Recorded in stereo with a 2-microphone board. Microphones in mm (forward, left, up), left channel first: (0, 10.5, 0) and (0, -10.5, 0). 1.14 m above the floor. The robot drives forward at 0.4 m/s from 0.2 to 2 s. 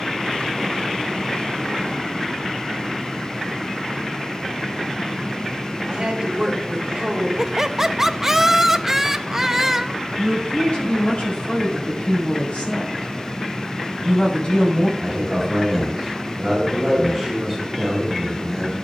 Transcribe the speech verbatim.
had to work with cold. You appear to be much afraid of the king will accept. You have a deal more. I think our friends, not at the level she was telling me.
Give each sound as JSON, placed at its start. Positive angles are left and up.
{"t": 5.9, "sound": "a woman speaking", "side_deg": -35, "distance_m": 3.5}
{"t": 7.4, "sound": "laughter", "side_deg": -25, "distance_m": 0.7}
{"t": 10.2, "sound": "a woman speaking", "side_deg": 65, "distance_m": 5.0}
{"t": 15.0, "sound": "a man speaking", "side_deg": -10, "distance_m": 5.5}